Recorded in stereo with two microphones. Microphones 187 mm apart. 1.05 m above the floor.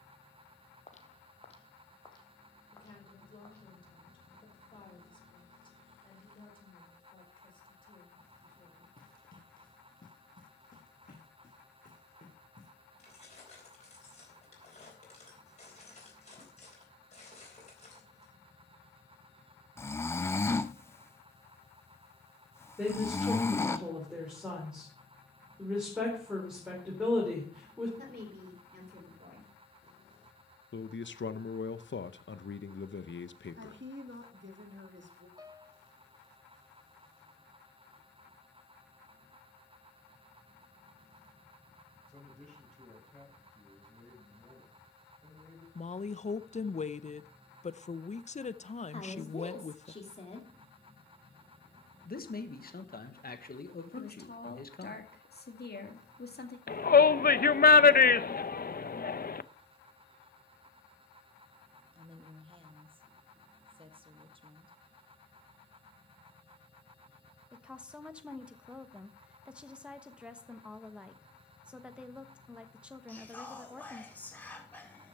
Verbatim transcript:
Camden's long-term intent, but the fire was burnt, and he got to know what trusty tear before him. They mistook people of their sons. The respect for respectability with... That may be answering the boy. So the Astronomer Royal thought on reading Levevier's paper. Had he not given her his book? Some addition to our tapestry was made in the morning. Molly hoped and waited, but for weeks at a time How she went this? with them. She said. This may be sometimes actually a virtue in his kind. Dark, severe, with something... Oh, the humanities! I'm in your hands, said Sir Richmond. It cost so much money to clothe them that she decided to dress them all alike, so that they looked like the children of the regular orphans.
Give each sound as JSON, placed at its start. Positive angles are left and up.
{"t": 0.9, "sound": "footsteps", "side_deg": 40, "distance_m": 1.3}
{"t": 2.7, "sound": "a woman speaking", "side_deg": 25, "distance_m": 5.5}
{"t": 9.0, "sound": "running footsteps", "side_deg": 50, "distance_m": 3.0}
{"t": 13.0, "sound": "keys jangling", "side_deg": 35, "distance_m": 4.0}
{"t": 19.8, "sound": "snoring", "side_deg": 15, "distance_m": 0.6}
{"t": 22.8, "sound": "a woman speaking", "side_deg": -5, "distance_m": 4.0}
{"t": 28.0, "sound": "a woman speaking", "side_deg": -40, "distance_m": 3.0}
{"t": 30.7, "sound": "a man speaking", "side_deg": 75, "distance_m": 0.6}
{"t": 33.6, "sound": "a woman speaking", "side_deg": -75, "distance_m": 1.9}
{"t": 35.4, "sound": "a piano", "side_deg": -20, "distance_m": 0.7}
{"t": 42.1, "sound": "a man speaking", "side_deg": 5, "distance_m": 5.5}
{"t": 45.8, "sound": "a woman speaking", "side_deg": 40, "distance_m": 0.6}
{"t": 48.9, "sound": "a woman speaking", "side_deg": 35, "distance_m": 2.0}
{"t": 52.0, "sound": "a man speaking", "side_deg": 50, "distance_m": 1.3}
{"t": 54.0, "sound": "a woman speaking", "side_deg": 60, "distance_m": 2.0}
{"t": 56.7, "sound": "a shout", "side_deg": 50, "distance_m": 0.6}
{"t": 61.9, "sound": "a woman speaking", "side_deg": -30, "distance_m": 1.3}
{"t": 67.5, "sound": "a woman speaking", "side_deg": -5, "distance_m": 1.1}
{"t": 73.1, "sound": "whispering", "side_deg": 10, "distance_m": 3.0}